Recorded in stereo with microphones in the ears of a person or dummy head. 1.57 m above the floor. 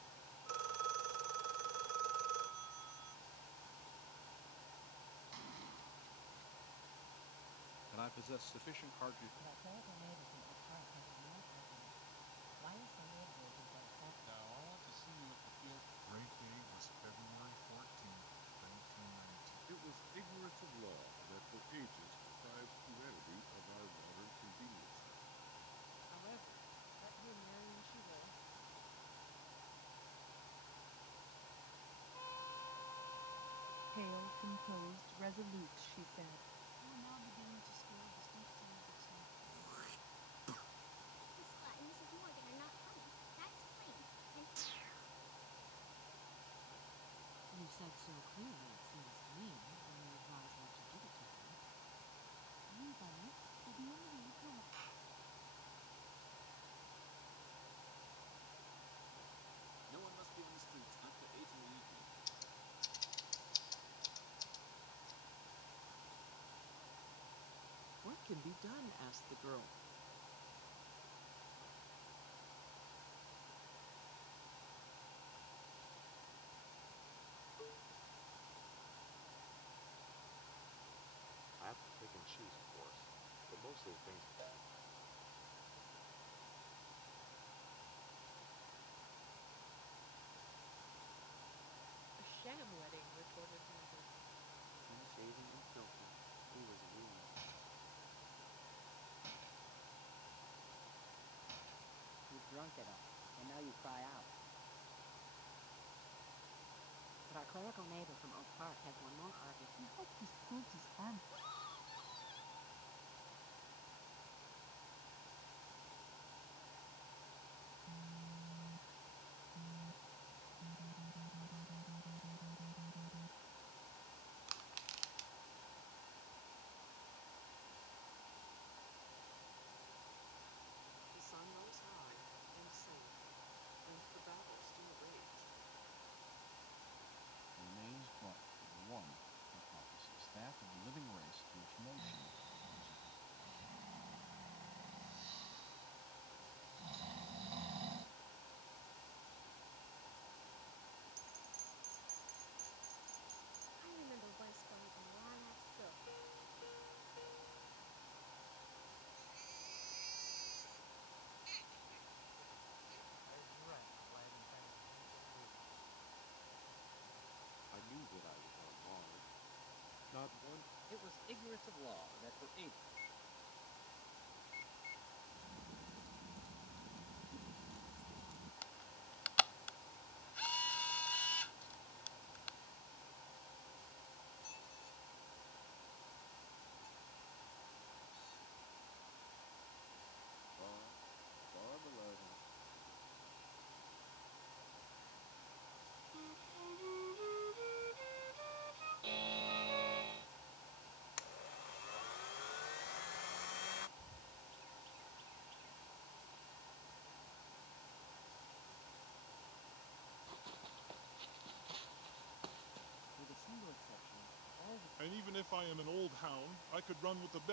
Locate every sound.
0.5 s a phone ringing: 75° right (ahead or behind)
5.3 s a door slam: 55° right (ahead or behind)
7.9 s a man speaking: 50° left (ahead or behind)
9.4 s a woman speaking: 35° right (ahead or behind)
14.2 s a man speaking: 20° right (ahead or behind)
15.9 s a man speaking: 80° right
19.7 s a man speaking: 55° right (ahead or behind)
26.1 s a woman speaking: 70° left (ahead or behind)
32.1 s a trumpet: 15° left (ahead or behind)
33.9 s a woman speaking: 55° right (ahead or behind)
36.8 s a woman speaking: 70° right (ahead or behind)
39.4 s throat clearing: 70° right (ahead or behind)
41.4 s a woman speaking: 50° left (ahead or behind)
44.6 s a whoosh: 45° right (ahead or behind)
47.5 s a woman speaking: 30° right (ahead or behind)
52.7 s a woman speaking: 30° right (ahead or behind)
54.7 s a clap: 60° right (ahead or behind)
59.9 s a man speaking: 75° right (ahead or behind)
62.3 s scissors: 20° left (ahead or behind)
68.0 s a woman speaking: 65° right (ahead or behind)
77.6 s a cowbell: 15° left (ahead or behind)
81.6 s a man speaking: 5° right (ahead or behind)
84.4 s a cowbell: 20° right (ahead or behind)
92.2 s a woman speaking: 10° right (ahead or behind)
94.9 s a man speaking: 80° right
97.4 s a rattle: 10° right (ahead or behind)
102.3 s a man speaking: 10° right (ahead or behind)
107.3 s a woman speaking: 10° right (ahead or behind)
109.8 s a woman speaking: 10° right (ahead or behind)
111.3 s a scream: 25° left (ahead or behind)
117.7 s a phone buzzing: 40° right (ahead or behind)
124.5 s crushing: 70° right (ahead or behind)
131.1 s a woman speaking: 80° right
137.6 s a man speaking: 5° right (ahead or behind)
142.0 s snoring: 30° right (ahead or behind)
151.2 s a bell: 35° right (ahead or behind)
153.8 s a woman speaking: 85° right
156.1 s a piano: 80° left
159.2 s a baby crying: 50° right (ahead or behind)
163.3 s a man speaking: 55° left (ahead or behind)
167.7 s a man speaking: 35° left (ahead or behind)
170.9 s a man speaking: 10° left (ahead or behind)
172.9 s a microwave: 75° left (ahead or behind)
175.3 s a crack: 60° right (ahead or behind)
178.6 s a camera shutter: 15° left (ahead or behind)
184.4 s a squeak: 25° left (ahead or behind)
190.6 s a man speaking: 55° left (ahead or behind)
196.1 s a flute: 30° right (ahead or behind)
199.0 s a buzzer: 25° right (ahead or behind)
201.2 s a blender: 50° left (ahead or behind)
204.0 s a bird: 60° right (ahead or behind)
210.3 s running footsteps: 25° right (ahead or behind); by 213.1 s 35° right (ahead or behind)
213.2 s a man speaking: 45° left (ahead or behind)
215.0 s a man speaking: 55° right (ahead or behind)